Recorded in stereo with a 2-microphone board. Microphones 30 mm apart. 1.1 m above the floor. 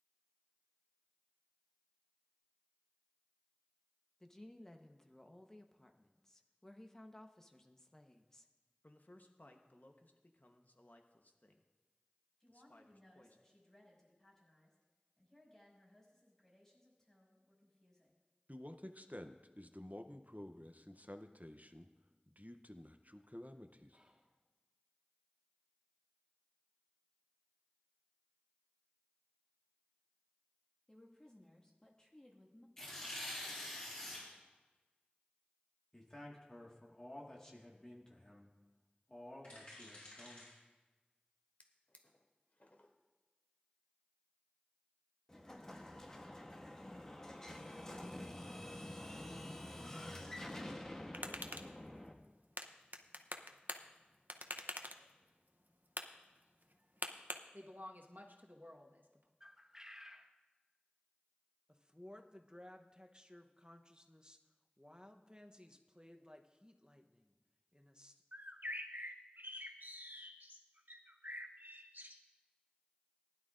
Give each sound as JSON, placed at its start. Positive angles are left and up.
{"t": 4.2, "sound": "a woman speaking", "side_deg": 15, "distance_m": 0.9}
{"t": 8.8, "sound": "a man speaking", "side_deg": 60, "distance_m": 0.9}
{"t": 12.4, "sound": "a woman speaking", "side_deg": 15, "distance_m": 5.5}
{"t": 18.5, "sound": "a man speaking", "side_deg": -50, "distance_m": 0.6}
{"t": 23.9, "sound": "whispering", "side_deg": -30, "distance_m": 1.4}
{"t": 30.9, "sound": "a woman speaking", "side_deg": 25, "distance_m": 1.8}
{"t": 32.8, "sound": "tearing paper", "side_deg": 20, "distance_m": 4.5}
{"t": 35.9, "sound": "a man speaking", "side_deg": 15, "distance_m": 1.7}
{"t": 39.4, "sound": "a rattle", "side_deg": 40, "distance_m": 6.0}
{"t": 41.6, "sound": "a drawer", "side_deg": 50, "distance_m": 1.1}
{"t": 45.3, "sound": "an explosion", "side_deg": 20, "distance_m": 0.9}
{"t": 51.1, "sound": "tapping", "side_deg": -60, "distance_m": 0.7}
{"t": 57.5, "sound": "a woman speaking", "side_deg": -65, "distance_m": 1.3}
{"t": 59.4, "sound": "a bird", "side_deg": -15, "distance_m": 0.7}
{"t": 61.7, "sound": "a woman speaking", "side_deg": -25, "distance_m": 0.8}
{"t": 68.3, "sound": "a bird", "side_deg": -70, "distance_m": 0.9}